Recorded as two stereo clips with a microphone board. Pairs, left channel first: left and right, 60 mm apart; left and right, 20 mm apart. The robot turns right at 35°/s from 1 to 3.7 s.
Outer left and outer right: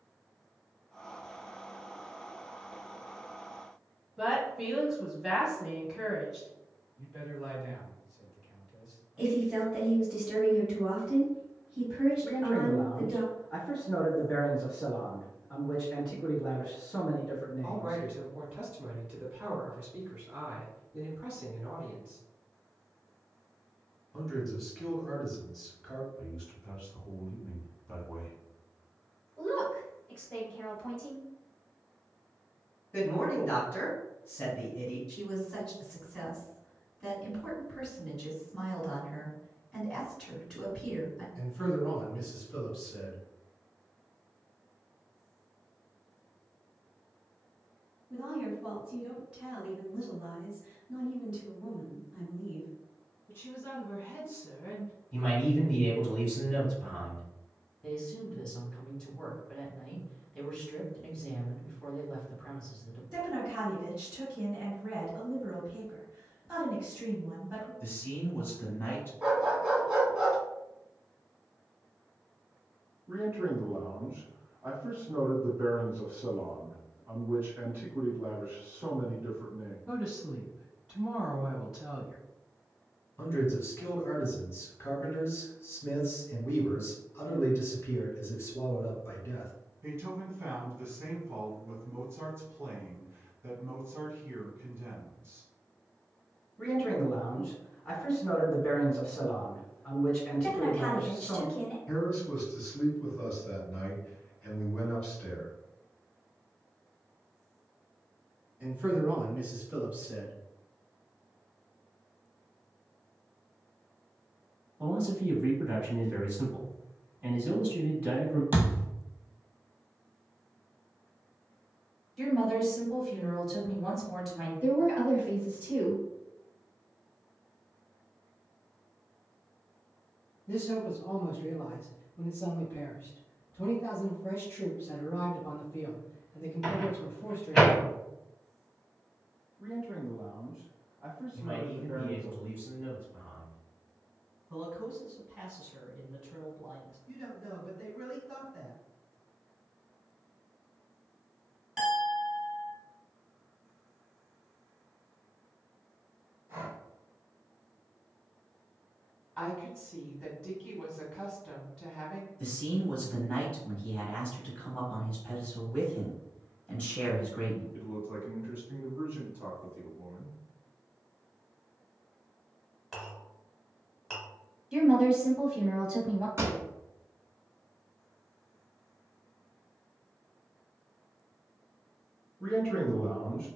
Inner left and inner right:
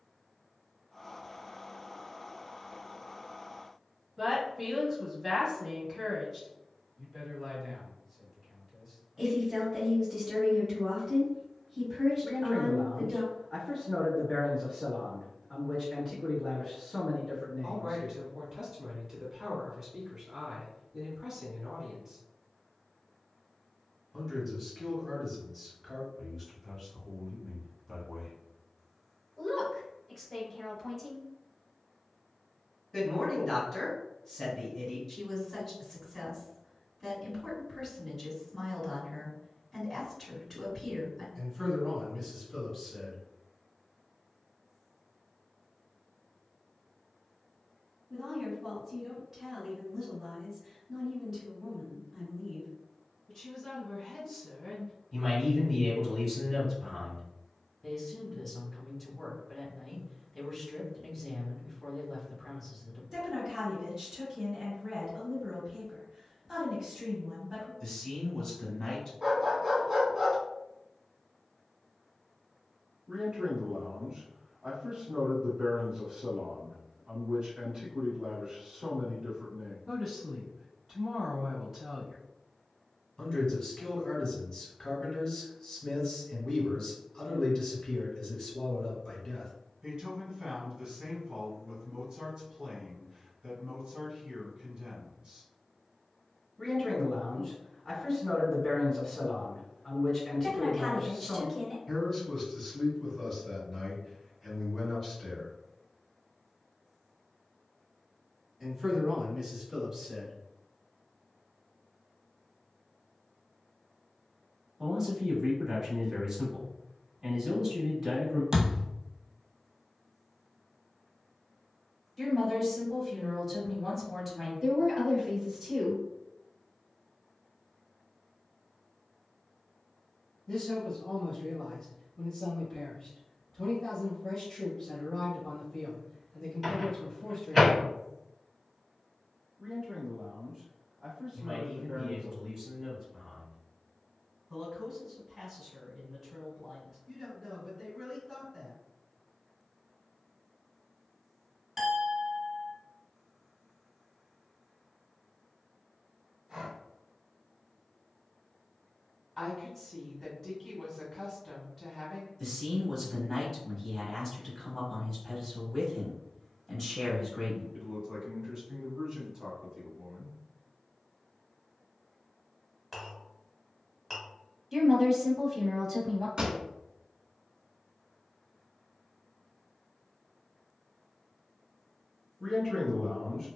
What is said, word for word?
But Felix was vastly encouraged. "You'd better lie down," said the Countess. If he felt that he was disturbing her too often, he perched Re-entering the on the lounge, dock. I first noted the bearings of Ceylon, on which antiquity lavished so many different names. All writers have borne testimony to the power of a speaker's eye in impressing an audience. Hundreds of skilled artisans carved by used to pass the whole evening that way. "Look!" exclaimed Carol, pointing. "Good morning, Doctor," said the idiot. She was such a success that important personages smiled on her and asked her to appear. And further on, Missus Phillips said, "With all your faults, you don't tell even little lies, not even to a woman, I believe." "But she was out of her head, sir, and—" "You might even be able to leave some notes behind." They assumed this on coming to work, but at night they were stripped and examined before they left the premises of the department. Stepan Arkadyevitch took in and read a liberal paper, not an extreme one, but... The scene was the night... Re-entering the lounge, I first noted the bearings of Ceylon, on which antiquity lavished so many different names. Go to sleep. Tomorrow I will tell you." Hundreds of skilled artisans, carpenters, smiths, and weavers utterly disappeared as if swallowed up by death. Beethoven found the same fault with Mozart's playing that Mozart here condemns. Re-entering the lounge, I first noted the bearings of Ceylon, on which antiquity lavished so... took in... Harris was to sleep with us that night, and we went upstairs. And further on, Missus Phillips said, "Philosophy of reproduction is very simple, and is illustrated diagram." Your mother's simple funeral took me once more to my... There were other faces, too. This hope was almost realized when it suddenly perished. twenty thousand fresh troops had arrived upon the field, and the Confederates were forced to retreat. Re-entering the lounge, I first you might even be able of... to leave some notes behind. The Lycosa surpasses her in maternal blindness. You don't know, but they really thought that. I could see that Dickie was accustomed to having... The scene was the night when he had asked her to come up on his pedestal with him and share his great... It looked like an interesting diversion to talk with you, woman. Your mother's simple funeral took me one... Re-entering the lounge,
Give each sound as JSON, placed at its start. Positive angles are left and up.
{"t": 4.2, "sound": "a woman speaking", "side_deg": -5, "distance_m": 1.3}
{"t": 7.0, "sound": "a man speaking", "side_deg": -5, "distance_m": 1.7}
{"t": 9.2, "sound": "a woman speaking", "side_deg": -15, "distance_m": 1.6}
{"t": 12.2, "sound": "a man speaking", "side_deg": 5, "distance_m": 1.2}
{"t": 17.6, "sound": "a man speaking", "side_deg": -15, "distance_m": 1.1}
{"t": 24.1, "sound": "a man speaking", "side_deg": 5, "distance_m": 1.0}
{"t": 26.2, "sound": "a man speaking", "side_deg": 15, "distance_m": 1.3}
{"t": 29.4, "sound": "a woman speaking", "side_deg": 10, "distance_m": 1.2}
{"t": 32.9, "sound": "a man speaking", "side_deg": 35, "distance_m": 1.7}
{"t": 35.1, "sound": "a woman speaking", "side_deg": 0, "distance_m": 1.8}
{"t": 41.4, "sound": "a man speaking", "side_deg": 10, "distance_m": 1.9}
{"t": 48.1, "sound": "a woman speaking", "side_deg": -15, "distance_m": 1.8}
{"t": 53.3, "sound": "a woman speaking", "side_deg": 35, "distance_m": 1.9}
{"t": 55.1, "sound": "a man speaking", "side_deg": 15, "distance_m": 1.9}
{"t": 57.8, "sound": "a man speaking", "side_deg": 10, "distance_m": 1.2}
{"t": 63.1, "sound": "a woman speaking", "side_deg": -15, "distance_m": 1.3}
{"t": 67.8, "sound": "a man speaking", "side_deg": 35, "distance_m": 1.3}
{"t": 69.2, "sound": "a dog barking", "side_deg": -10, "distance_m": 0.8}
{"t": 73.1, "sound": "a man speaking", "side_deg": -25, "distance_m": 1.2}
{"t": 79.9, "sound": "a woman speaking", "side_deg": -5, "distance_m": 1.3}
{"t": 83.2, "sound": "a man speaking", "side_deg": 45, "distance_m": 1.3}
{"t": 89.8, "sound": "a man speaking", "side_deg": -40, "distance_m": 1.4}
{"t": 96.6, "sound": "a man speaking", "side_deg": 15, "distance_m": 1.8}
{"t": 100.4, "sound": "a woman speaking", "side_deg": 15, "distance_m": 1.0}
{"t": 101.9, "sound": "a man speaking", "side_deg": 15, "distance_m": 1.8}
{"t": 108.6, "sound": "a man speaking", "side_deg": -25, "distance_m": 1.0}
{"t": 114.8, "sound": "a man speaking", "side_deg": -20, "distance_m": 1.1}
{"t": 118.5, "sound": "a thud", "side_deg": -30, "distance_m": 1.1}
{"t": 122.2, "sound": "a woman speaking", "side_deg": 0, "distance_m": 1.2}
{"t": 124.6, "sound": "a woman speaking", "side_deg": -25, "distance_m": 1.1}
{"t": 130.5, "sound": "a man speaking", "side_deg": 30, "distance_m": 1.1}
{"t": 136.6, "sound": "a microwave", "side_deg": 5, "distance_m": 1.3}
{"t": 139.6, "sound": "a man speaking", "side_deg": -10, "distance_m": 1.5}
{"t": 141.3, "sound": "a man speaking", "side_deg": -30, "distance_m": 1.8}
{"t": 144.5, "sound": "a man speaking", "side_deg": -10, "distance_m": 1.6}
{"t": 147.1, "sound": "a man speaking", "side_deg": 5, "distance_m": 1.8}
{"t": 151.8, "sound": "a clink", "side_deg": -5, "distance_m": 1.4}
{"t": 156.5, "sound": "breathing", "side_deg": -40, "distance_m": 0.9}
{"t": 159.4, "sound": "a woman speaking", "side_deg": 5, "distance_m": 1.1}
{"t": 162.4, "sound": "a man speaking", "side_deg": 20, "distance_m": 1.2}
{"t": 167.7, "sound": "a man speaking", "side_deg": -30, "distance_m": 1.2}
{"t": 172.9, "sound": "a clink", "side_deg": 5, "distance_m": 1.0}
{"t": 174.7, "sound": "a woman speaking", "side_deg": -15, "distance_m": 1.0}
{"t": 176.4, "sound": "a pop", "side_deg": -50, "distance_m": 0.6}
{"t": 182.4, "sound": "a man speaking", "side_deg": 15, "distance_m": 1.9}